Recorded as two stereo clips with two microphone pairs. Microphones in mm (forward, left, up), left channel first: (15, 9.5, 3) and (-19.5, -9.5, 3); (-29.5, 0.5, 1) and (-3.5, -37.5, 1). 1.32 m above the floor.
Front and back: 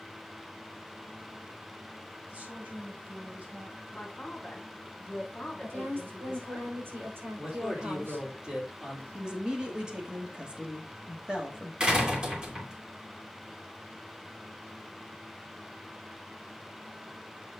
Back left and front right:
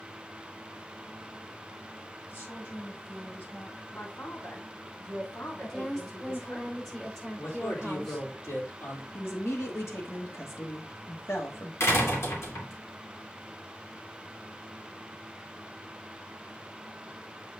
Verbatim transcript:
My father. Your father. Against when calamity attacked your house. What Lord did, um, he was immediately taken into custody and fell from.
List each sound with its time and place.
2.3 s a woman speaking: 160° left, 6.5 m
3.9 s a man speaking: 90° left, 2.5 m
5.6 s a woman speaking: 160° right, 4.5 m
7.4 s a man speaking: 135° left, 4 m
9.1 s a woman speaking: 140° left, 2.5 m
11.8 s a door slam: 140° left, 2.5 m